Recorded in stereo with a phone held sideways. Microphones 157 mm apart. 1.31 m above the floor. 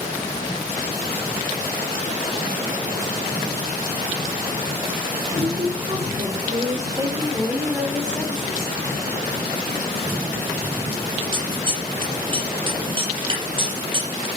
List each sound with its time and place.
5.3 s a woman speaking: 55° right (ahead or behind), 5 m; by 8.8 s 20° left (ahead or behind), 4 m
11.2 s scissors: 35° right (ahead or behind), 5.5 m